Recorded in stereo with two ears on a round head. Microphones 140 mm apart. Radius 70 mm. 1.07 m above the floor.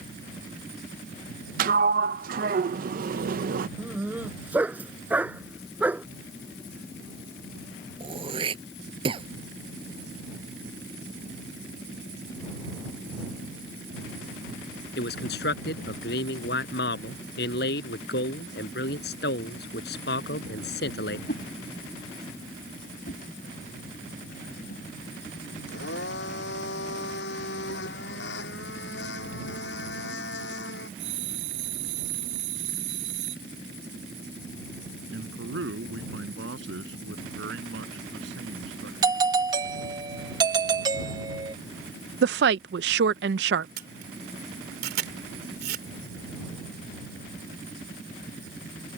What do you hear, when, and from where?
1.6 s a sliding door: 55° right (ahead or behind)
3.8 s a dog barking: 10° right (ahead or behind)
8.0 s throat clearing: 35° right (ahead or behind)
15.0 s a man speaking: 70° left (ahead or behind)
21.3 s a whoosh: 60° left (ahead or behind)
25.7 s a blender: 80° left
31.0 s a bell: 75° right (ahead or behind)
35.1 s a man speaking: 90° right
39.0 s a doorbell: 25° right (ahead or behind)
42.2 s a woman speaking: 70° right (ahead or behind)
43.8 s a camera shutter: 70° right (ahead or behind)